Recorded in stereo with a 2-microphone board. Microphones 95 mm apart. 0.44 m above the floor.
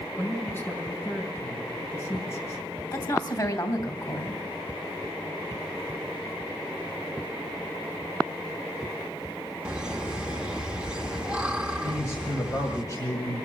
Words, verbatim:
When did you start with the third one, the synthesis? That's not so very long ago, Corey. Please feel about each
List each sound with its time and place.
0.2 s a man speaking: 25° left (ahead or behind), 3.5 m
2.9 s a woman speaking: 45° left (ahead or behind), 2.5 m
9.7 s laughter: 10° right (ahead or behind), 0.8 m
11.8 s a man speaking: 35° left (ahead or behind), 2 m